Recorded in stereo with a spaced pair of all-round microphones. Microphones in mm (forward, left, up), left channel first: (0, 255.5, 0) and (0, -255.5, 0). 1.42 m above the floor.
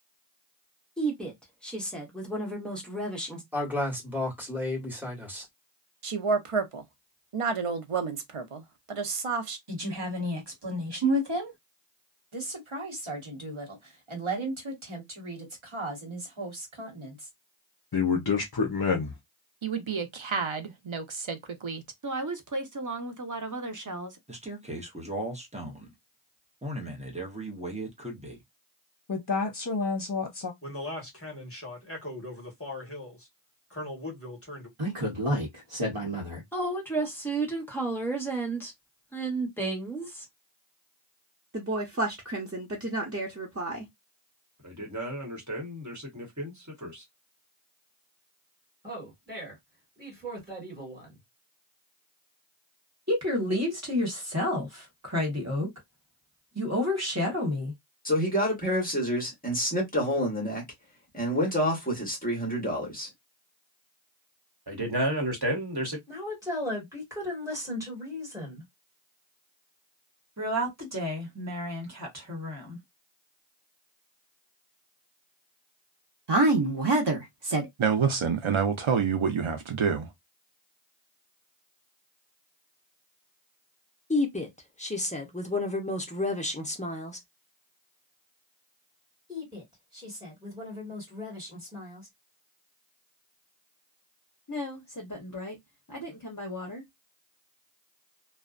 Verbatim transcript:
"Keep it," she said, with one of her most ravishing... Our glass box lay beside us. She wore purple. Not an old woman's purple, but a soft... Did you have any explanation with him? This surprised Sergeant Doolittle, and led him to attempt to read its cause in his host's countenance. They were desperate men. "He would be a cad," Noakes said quickly. "So I was placed along with a lot of other shells." The staircase was all stone, ornamented every way it could be. With that, Sir Lancelot saw... When the last cannon shot echoed over the far hills, Colonel Woodville turned to... "I could like," said my mother. "Oh, dress suit and colors and... and things." The boy flushed crimson, but did not dare to reply. "I did not understand their significance at first." "Oh, there. Lead forth that evil one." "Keep your leaves to yourself," cried the oak. "You overshadow me." So he got a pair of scissors and snipped a hole in the neck and went off with his three hundred dollars. "I did not understand their sig... Now, Adela, be good and listen to reason." Throughout the day, Marian kept her room. "Fine weather," said... "Now listen, and I will tell you what you have to do." "Keep it," she said, with one of her most ravishing smiles. "Keep it," she said, with one of her most ravishing smiles. "No," said Button Bright. "I didn't come by water."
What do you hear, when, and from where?
1.0 s a woman speaking: centre (ahead or behind), 1.0 m
3.5 s a man speaking: 5° right (ahead or behind), 1.4 m
6.0 s a woman speaking: 85° right, 0.6 m
9.7 s a woman speaking: 50° right (ahead or behind), 1.1 m
12.3 s a woman speaking: 65° right (ahead or behind), 1.1 m
17.9 s a man speaking: 50° left (ahead or behind), 0.5 m
19.6 s a woman speaking: 65° right (ahead or behind), 0.6 m
22.0 s a woman speaking: 40° right (ahead or behind), 0.6 m
24.3 s a man speaking: 15° right (ahead or behind), 0.7 m
29.1 s a woman speaking: 40° left (ahead or behind), 0.5 m
30.6 s a man speaking: 25° left (ahead or behind), 1.3 m
34.8 s a man speaking: 70° right (ahead or behind), 1.0 m
36.5 s a woman speaking: 5° left (ahead or behind), 1.1 m
41.5 s a woman speaking: 30° right (ahead or behind), 0.6 m
44.6 s a man speaking: 35° right (ahead or behind), 1.1 m
48.8 s a man speaking: 10° right (ahead or behind), 1.8 m
53.1 s a woman speaking: 30° right (ahead or behind), 1.3 m
58.0 s a man speaking: 15° left (ahead or behind), 1.2 m
64.7 s a man speaking: 50° right (ahead or behind), 1.1 m
66.1 s a woman speaking: 5° right (ahead or behind), 1.6 m
70.4 s a woman speaking: 30° right (ahead or behind), 1.1 m
76.3 s a woman speaking: 55° right (ahead or behind), 0.6 m
77.8 s a man speaking: 65° right (ahead or behind), 0.5 m
84.1 s a woman speaking: 15° left (ahead or behind), 0.7 m
89.3 s a woman speaking: 10° right (ahead or behind), 1.6 m
94.5 s a woman speaking: 40° left (ahead or behind), 0.8 m